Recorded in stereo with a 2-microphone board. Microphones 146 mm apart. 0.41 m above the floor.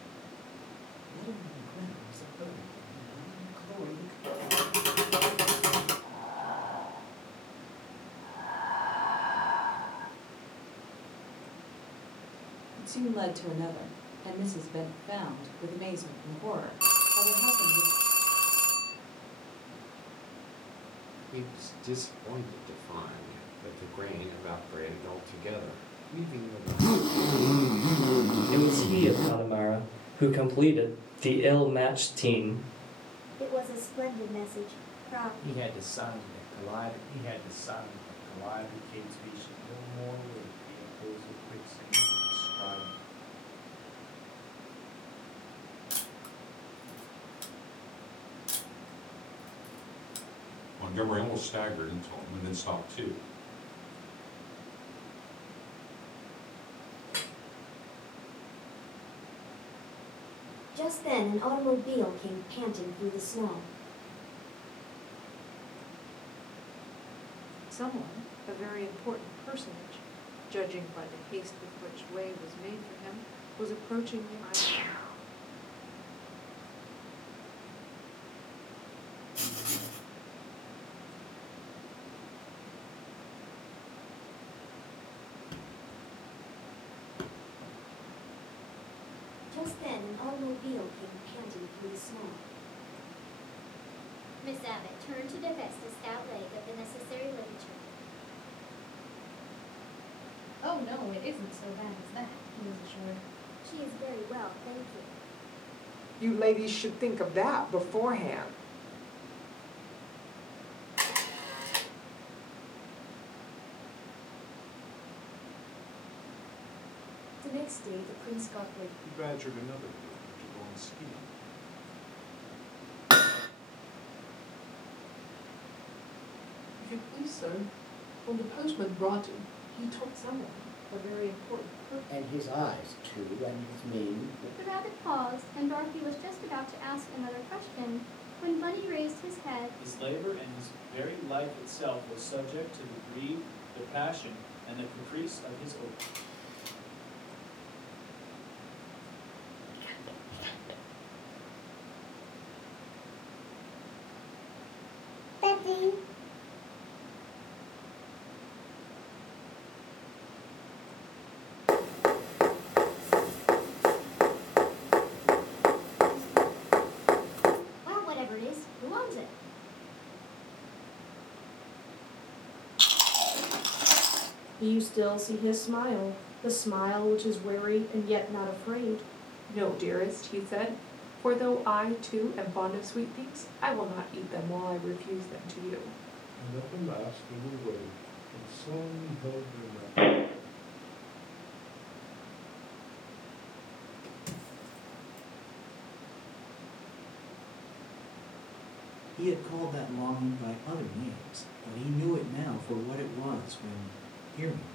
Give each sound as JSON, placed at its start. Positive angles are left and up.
{"t": 1.1, "sound": "a man speaking", "side_deg": -40, "distance_m": 1.0}
{"t": 4.2, "sound": "tapping", "side_deg": 55, "distance_m": 2.0}
{"t": 6.0, "sound": "breathing", "side_deg": 70, "distance_m": 2.0}
{"t": 12.8, "sound": "a woman speaking", "side_deg": -25, "distance_m": 0.9}
{"t": 16.8, "sound": "a phone ringing", "side_deg": 30, "distance_m": 0.8}
{"t": 21.3, "sound": "a man speaking", "side_deg": -25, "distance_m": 0.8}
{"t": 26.7, "sound": "a zipper", "side_deg": 35, "distance_m": 0.7}
{"t": 28.5, "sound": "a man speaking", "side_deg": 60, "distance_m": 1.6}
{"t": 33.4, "sound": "a woman speaking", "side_deg": 35, "distance_m": 2.0}
{"t": 35.4, "sound": "a man speaking", "side_deg": 30, "distance_m": 1.2}
{"t": 37.1, "sound": "a man speaking", "side_deg": 15, "distance_m": 2.0}
{"t": 41.9, "sound": "a bell", "side_deg": -55, "distance_m": 1.0}
{"t": 45.9, "sound": "a camera shutter", "side_deg": 40, "distance_m": 1.3}
{"t": 50.8, "sound": "a man speaking", "side_deg": 60, "distance_m": 3.0}
{"t": 57.1, "sound": "dripping", "side_deg": -15, "distance_m": 1.7}
{"t": 60.8, "sound": "a woman speaking", "side_deg": 35, "distance_m": 1.7}
{"t": 67.7, "sound": "a woman speaking", "side_deg": 0, "distance_m": 0.8}
{"t": 74.5, "sound": "a whoosh", "side_deg": -35, "distance_m": 1.5}
{"t": 79.3, "sound": "writing", "side_deg": 50, "distance_m": 1.6}
{"t": 85.5, "sound": "a thud", "side_deg": 30, "distance_m": 1.0}
{"t": 89.5, "sound": "a woman speaking", "side_deg": 60, "distance_m": 3.0}
{"t": 94.4, "sound": "a woman speaking", "side_deg": -5, "distance_m": 1.4}
{"t": 100.6, "sound": "a woman speaking", "side_deg": 60, "distance_m": 2.5}
{"t": 103.6, "sound": "a woman speaking", "side_deg": -30, "distance_m": 0.8}
{"t": 106.2, "sound": "a woman speaking", "side_deg": 0, "distance_m": 0.9}
{"t": 111.0, "sound": "a camera shutter", "side_deg": -15, "distance_m": 0.8}
{"t": 117.4, "sound": "a woman speaking", "side_deg": -20, "distance_m": 1.2}
{"t": 119.0, "sound": "a man speaking", "side_deg": 5, "distance_m": 0.9}
{"t": 123.1, "sound": "hammering", "side_deg": -30, "distance_m": 0.6}
{"t": 126.8, "sound": "a woman speaking", "side_deg": 25, "distance_m": 1.5}
{"t": 130.2, "sound": "a woman speaking", "side_deg": -40, "distance_m": 1.2}
{"t": 132.1, "sound": "a man speaking", "side_deg": 35, "distance_m": 1.6}
{"t": 134.6, "sound": "a woman speaking", "side_deg": -20, "distance_m": 0.9}
{"t": 139.8, "sound": "a man speaking", "side_deg": -40, "distance_m": 1.7}
{"t": 146.0, "sound": "a camera shutter", "side_deg": 35, "distance_m": 1.2}
{"t": 149.7, "sound": "whispering", "side_deg": 15, "distance_m": 0.8}
{"t": 155.4, "sound": "a child speaking", "side_deg": 45, "distance_m": 0.5}
{"t": 161.7, "sound": "dripping", "side_deg": -5, "distance_m": 0.8}
{"t": 167.8, "sound": "a woman speaking", "side_deg": 30, "distance_m": 1.1}
{"t": 172.8, "sound": "chewing", "side_deg": -35, "distance_m": 0.6}
{"t": 174.6, "sound": "a woman speaking", "side_deg": 35, "distance_m": 1.2}
{"t": 179.5, "sound": "a woman speaking", "side_deg": 5, "distance_m": 0.8}
{"t": 186.4, "sound": "a man speaking", "side_deg": 5, "distance_m": 1.2}
{"t": 190.0, "sound": "a pop", "side_deg": 60, "distance_m": 1.4}
{"t": 194.0, "sound": "a crack", "side_deg": 70, "distance_m": 2.5}
{"t": 199.2, "sound": "a man speaking", "side_deg": 60, "distance_m": 2.5}